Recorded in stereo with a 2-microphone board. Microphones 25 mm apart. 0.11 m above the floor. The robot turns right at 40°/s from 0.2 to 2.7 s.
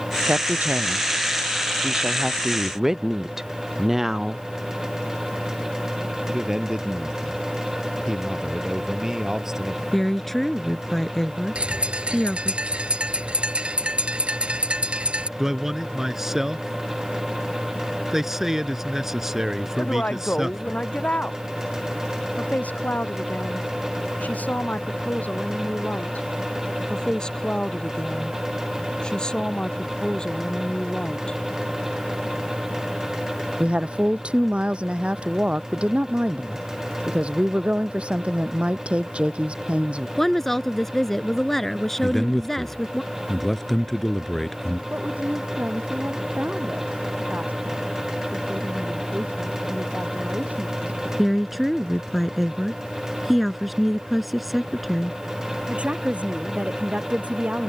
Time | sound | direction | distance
0.3 | a woman speaking | 110° right | ?
6.3 | a man speaking | 15° right (ahead or behind) | ?
9.9 | a woman speaking | 10° left (ahead or behind) | ?
11.6 | a bird | 45° right (ahead or behind) | ?
15.4 | a man speaking | 15° right (ahead or behind) | ?
19.8 | a woman speaking | 50° left (ahead or behind) | ?
22.4 | a woman speaking | 80° left | ?
26.9 | a woman speaking | 35° left (ahead or behind) | ?
33.6 | a woman speaking | 50° right (ahead or behind) | ?
40.2 | a woman speaking | 10° left (ahead or behind) | ?
42.0 | a man speaking | 10° left (ahead or behind) | ?
44.9 | a woman speaking | 70° right (ahead or behind) | ?
51.2 | a woman speaking | 5° right (ahead or behind) | ?
55.7 | a woman speaking | 55° right (ahead or behind) | ?